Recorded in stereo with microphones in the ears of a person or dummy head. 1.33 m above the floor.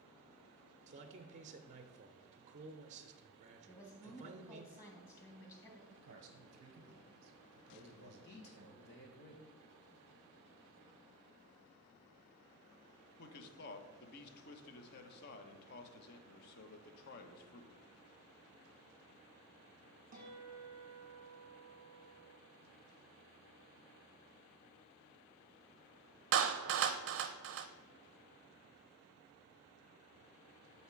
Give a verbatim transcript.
Slacking pace at nightfall to cool my system gradually. There was a moment of cold silence during which everything Carson went through convenience. It was detail they agreed. Quick as thought, the beast twisted his head aside and tossed his antlers so that the trident was fruited.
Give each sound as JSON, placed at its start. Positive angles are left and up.
{"t": 0.9, "sound": "a man speaking", "side_deg": -30, "distance_m": 0.6}
{"t": 3.7, "sound": "a woman speaking", "side_deg": 15, "distance_m": 1.9}
{"t": 5.9, "sound": "a man speaking", "side_deg": -55, "distance_m": 0.9}
{"t": 7.8, "sound": "a man speaking", "side_deg": 55, "distance_m": 1.5}
{"t": 13.2, "sound": "a man speaking", "side_deg": 50, "distance_m": 0.9}
{"t": 20.1, "sound": "a guitar", "side_deg": -35, "distance_m": 2.5}
{"t": 26.3, "sound": "a clap", "side_deg": -70, "distance_m": 0.6}